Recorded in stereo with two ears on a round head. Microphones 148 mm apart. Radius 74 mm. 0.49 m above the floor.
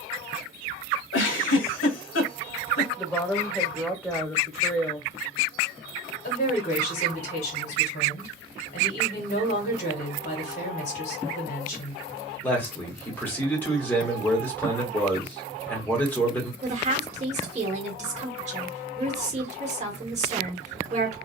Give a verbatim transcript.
The bottom had dropped out of the trail. A very gracious invitation was returned, and the evening no longer dreaded by the fair mistress of the mansion. Lastly, he proceeded to examine where this planet was, and what its orbit... With a half-pleased feeling of discomfiture, Ruth seated herself in the stern, where,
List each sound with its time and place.
1.1 s a giggle: 85° left, 0.8 m
3.0 s a woman speaking: 10° right (ahead or behind), 1.1 m
6.2 s a woman speaking: 45° left (ahead or behind), 1.2 m
12.4 s a man speaking: 10° left (ahead or behind), 1.3 m
16.6 s a woman speaking: 45° right (ahead or behind), 1.3 m